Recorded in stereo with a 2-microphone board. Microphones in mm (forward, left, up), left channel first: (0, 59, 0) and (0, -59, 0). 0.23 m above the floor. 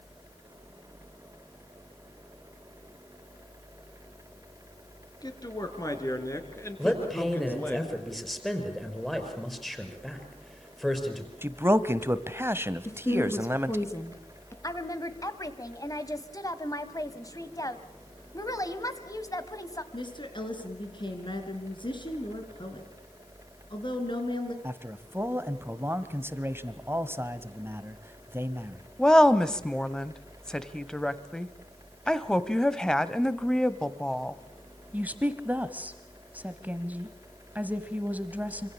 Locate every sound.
5.2 s a man speaking: 35° left (ahead or behind), 4 m; by 7.8 s 15° left (ahead or behind), 4 m
6.8 s a man speaking: centre (ahead or behind), 5 m
11.4 s a man speaking: 20° right (ahead or behind), 1.0 m
12.8 s a woman speaking: 25° left (ahead or behind), 2.5 m
14.6 s a woman speaking: 30° left (ahead or behind), 1.7 m
19.9 s a woman speaking: 40° left (ahead or behind), 4 m
24.6 s a man speaking: 20° right (ahead or behind), 1.3 m
29.0 s a woman speaking: 5° left (ahead or behind), 1.1 m
34.9 s a woman speaking: 15° right (ahead or behind), 1.1 m